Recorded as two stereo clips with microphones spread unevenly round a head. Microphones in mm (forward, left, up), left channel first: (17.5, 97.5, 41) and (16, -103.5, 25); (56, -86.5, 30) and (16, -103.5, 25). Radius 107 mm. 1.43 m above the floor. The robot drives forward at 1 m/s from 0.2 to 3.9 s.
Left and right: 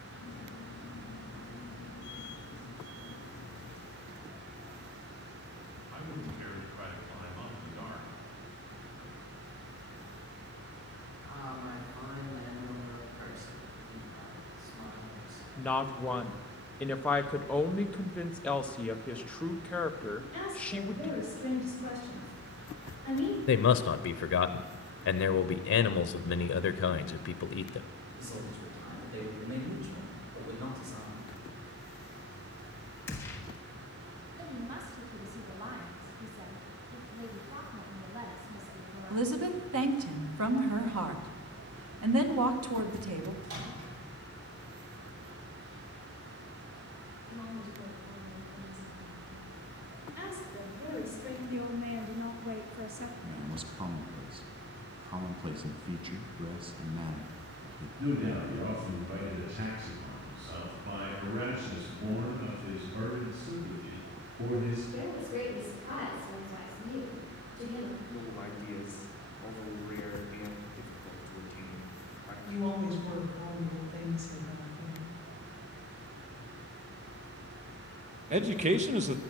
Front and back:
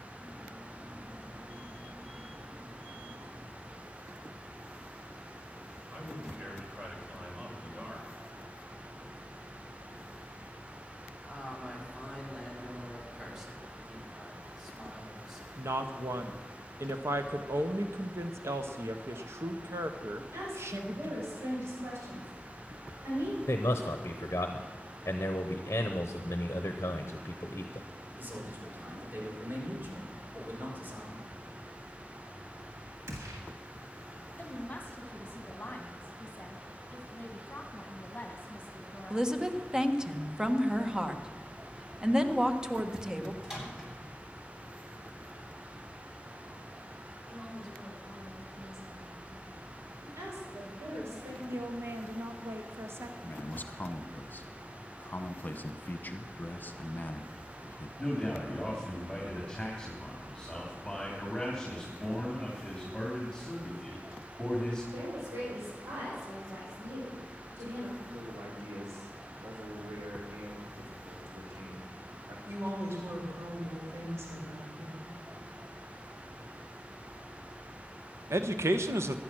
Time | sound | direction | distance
5.9 | a man speaking | 95° right | 5.5 m
11.2 | a man speaking | 75° right | 4.5 m
15.6 | a woman speaking | 175° left | 0.8 m
20.2 | a woman speaking | 155° right | 7 m
23.5 | a man speaking | 75° left | 0.7 m
28.2 | a man speaking | 115° right | 5.5 m
33.1 | a gunshot | 165° left | 1.2 m
34.4 | a woman speaking | 35° right | 1.7 m
39.1 | a woman speaking | 85° right | 1.5 m
43.4 | a microwave | 80° right | 8 m
47.2 | a woman speaking | 80° right | 6.5 m
50.0 | a woman speaking | 170° right | 4.5 m
51.5 | a woman speaking | 140° right | 1.5 m
53.2 | a man speaking | 25° right | 1.3 m
58.0 | a man speaking | 55° right | 3.5 m
64.9 | a woman speaking | 150° right | 5 m
68.1 | a man speaking | 170° left | 3 m
72.5 | a woman speaking | 155° right | 3.5 m
78.3 | a man speaking | 150° right | 1.0 m